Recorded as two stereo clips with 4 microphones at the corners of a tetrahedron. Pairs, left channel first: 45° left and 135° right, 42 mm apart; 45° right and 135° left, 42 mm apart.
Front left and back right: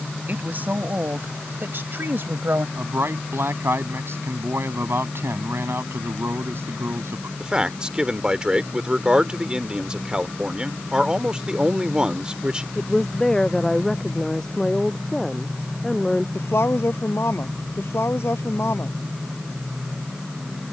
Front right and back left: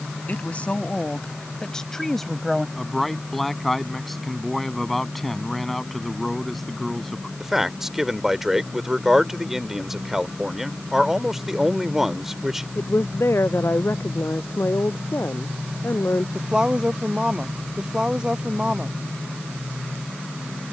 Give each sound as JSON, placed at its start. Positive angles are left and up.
{"t": 0.3, "sound": "a woman speaking", "azimuth_deg": -95}
{"t": 2.8, "sound": "a man speaking", "azimuth_deg": -130}
{"t": 7.4, "sound": "a man speaking", "azimuth_deg": -160}
{"t": 12.8, "sound": "a woman speaking", "azimuth_deg": -35}
{"t": 16.4, "sound": "a woman speaking", "azimuth_deg": 65}